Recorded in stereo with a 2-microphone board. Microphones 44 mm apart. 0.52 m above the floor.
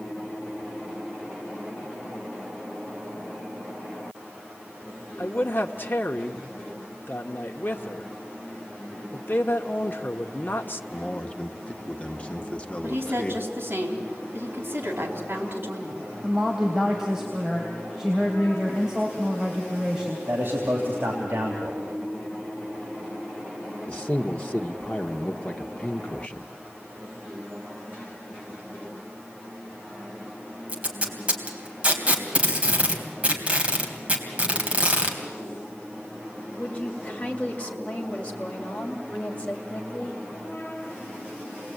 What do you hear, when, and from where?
5.2 s a man speaking: 50° left (ahead or behind), 0.9 m
10.9 s a man speaking: 30° left (ahead or behind), 1.4 m
12.8 s a woman speaking: 50° right (ahead or behind), 4 m
16.2 s a woman speaking: 10° right (ahead or behind), 3.5 m
20.3 s a man speaking: 50° right (ahead or behind), 3.5 m
23.9 s a man speaking: 30° left (ahead or behind), 0.8 m
30.7 s tape being pulled: 30° right (ahead or behind), 3.5 m
36.5 s a woman speaking: 25° left (ahead or behind), 3 m